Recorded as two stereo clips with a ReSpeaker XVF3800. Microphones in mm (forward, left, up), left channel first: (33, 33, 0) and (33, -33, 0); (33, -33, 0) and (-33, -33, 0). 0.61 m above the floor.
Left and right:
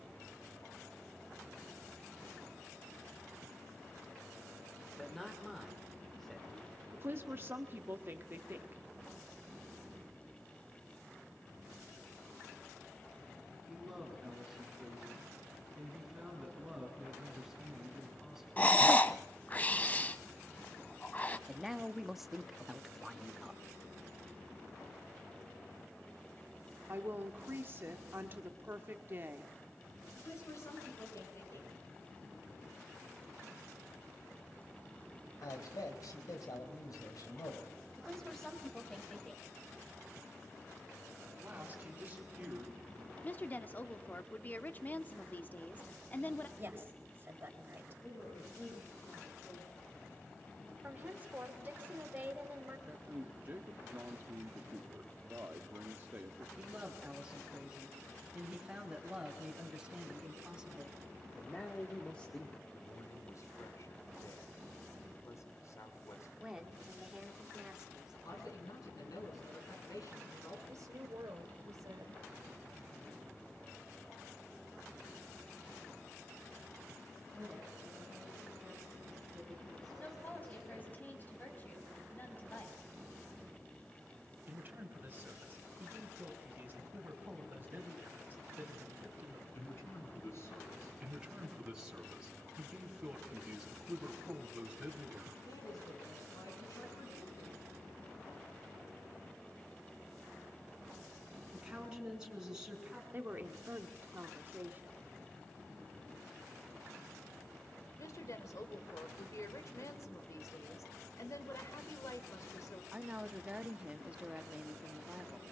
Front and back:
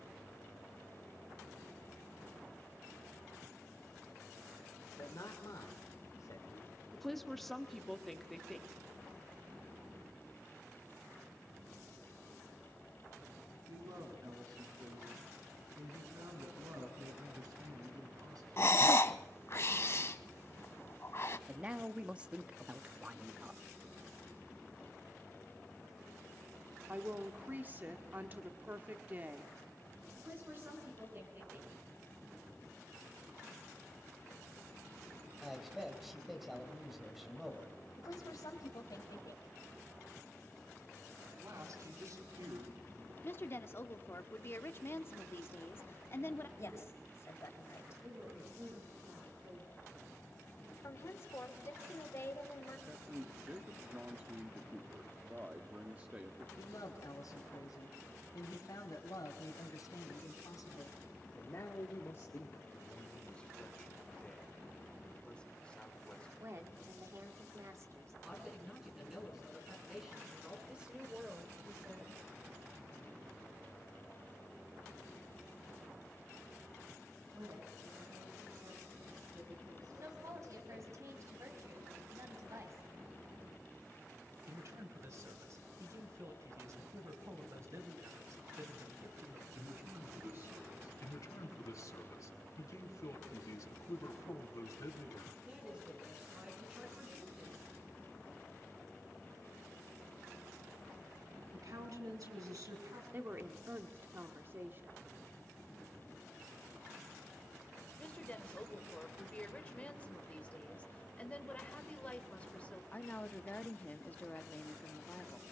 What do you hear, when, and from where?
5.0 s a man speaking: 5° left, 1.9 m
6.9 s a woman speaking: 85° right, 1.4 m
13.7 s a man speaking: 175° right, 4.5 m
18.6 s breathing: 30° left, 0.7 m
21.5 s a man speaking: 165° right, 0.8 m
26.9 s a woman speaking: 130° right, 1.6 m
30.1 s a woman speaking: 130° left, 7.5 m
35.4 s a man speaking: 95° left, 3 m
38.0 s a woman speaking: 5° left, 3.5 m
41.2 s a man speaking: 155° right, 6 m
43.2 s a woman speaking: 35° left, 1.0 m
46.6 s a woman speaking: 35° right, 3.5 m
48.0 s a woman speaking: 145° left, 9.5 m
50.8 s a woman speaking: 30° right, 2 m
52.9 s a man speaking: 130° right, 0.8 m
56.6 s a man speaking: 15° right, 4 m
61.4 s a man speaking: 25° left, 1.7 m
62.7 s a man speaking: 70° left, 2.5 m
66.4 s a woman speaking: 165° right, 1.7 m
68.2 s a man speaking: 95° left, 7.5 m
70.7 s a woman speaking: 110° right, 2 m
77.3 s a woman speaking: straight behind, 5 m
80.0 s a woman speaking: 150° left, 3.5 m
84.5 s a man speaking: 145° right, 3 m
89.5 s a man speaking: 130° left, 6 m
91.0 s a man speaking: 15° right, 3.5 m
95.4 s a man speaking: 110° left, 7.5 m
101.5 s a woman speaking: 170° right, 5 m
103.1 s a woman speaking: 140° right, 1.4 m
108.0 s a woman speaking: 65° left, 2 m
112.9 s a woman speaking: 40° right, 0.7 m